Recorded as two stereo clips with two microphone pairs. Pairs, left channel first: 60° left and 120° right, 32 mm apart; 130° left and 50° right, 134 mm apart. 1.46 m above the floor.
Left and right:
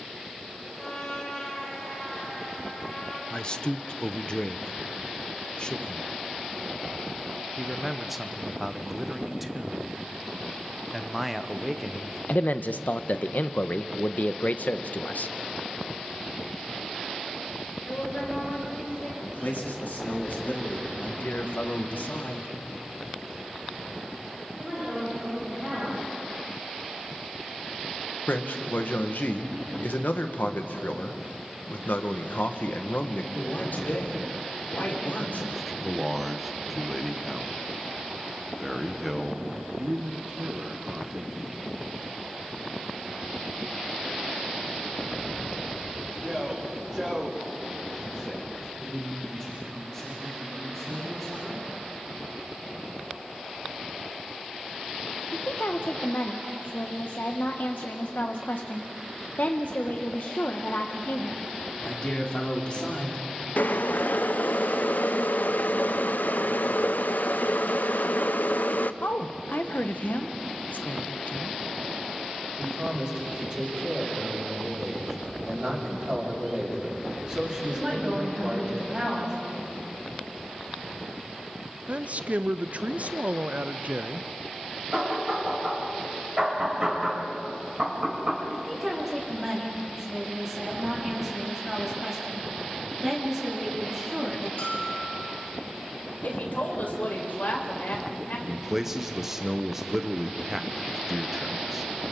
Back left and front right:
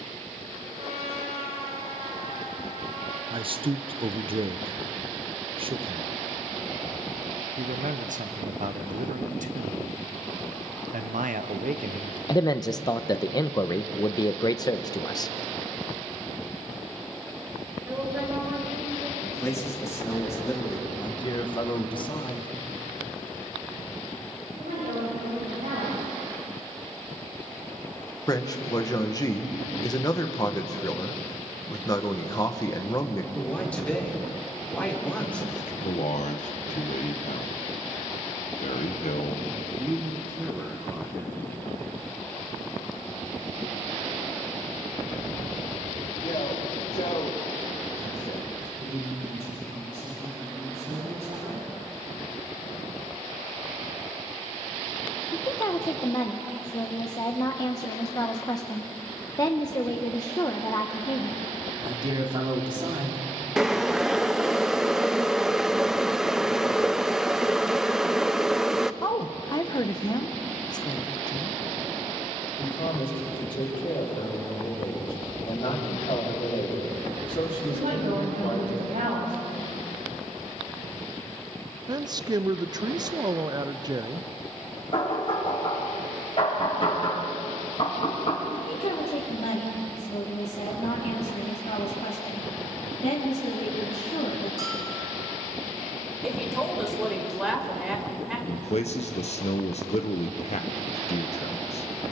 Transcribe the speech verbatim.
I stooped over Drake, shook him. He remembered something about a glittering tomb, and Maya awakening. Adeimantus thought that the inquiry would be of great service to us. Places the snow is littered, my dear fellow beside. French La Jangie is another private thriller with not only coffee and rum mixed. Why today? Why at once? The large two-lady count. Very Hill, Blue Terror Coffee. Yo, Joe. I think I will take the money, Sylvia said, not answering Estrella's question. Then Mister Waite will be sure that I can pay him. My dear fellow beside. Oh, I've heard of him. He promised to take care of her in old age and not to tell her later. So she's not going to come to the palace. And Skimmer the tree swallow, added Jerry. Sylvia said, not answering Estrella's question. Then Mister Waite was sure that... If he told us what he was laughing at... In places the snow was literally packed with deer tracks.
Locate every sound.
0.8 s a trumpet: 5° right, 4.5 m
3.3 s a man speaking: straight ahead, 0.6 m
7.6 s a man speaking: 35° right, 0.8 m
12.3 s a man speaking: 75° left, 0.7 m
17.9 s a woman speaking: 25° left, 8.5 m
19.2 s a man speaking: 65° left, 3.5 m
21.0 s a man speaking: 80° left, 1.6 m
24.6 s a woman speaking: 40° right, 8.5 m
28.3 s a man speaking: 70° left, 1.5 m
33.3 s a man speaking: 50° left, 4.5 m
35.5 s a man speaking: 150° left, 1.4 m
39.5 s a man speaking: 125° right, 1.1 m
46.2 s a man speaking: 165° left, 2.5 m
48.8 s a man speaking: 15° right, 4.5 m
55.3 s a woman speaking: 70° left, 1.0 m
61.8 s a man speaking: 5° left, 3 m
63.6 s boiling: 40° left, 0.6 m
69.0 s a woman speaking: 75° left, 1.0 m
72.6 s a man speaking: 175° left, 6.5 m
77.7 s a woman speaking: 45° right, 7.5 m
81.9 s a man speaking: 100° right, 0.5 m
84.9 s knocking: 175° left, 5 m
88.5 s a woman speaking: 165° left, 3 m
94.6 s a bell: 10° left, 8 m
96.2 s a woman speaking: 40° left, 4.5 m
98.5 s a man speaking: 160° left, 0.9 m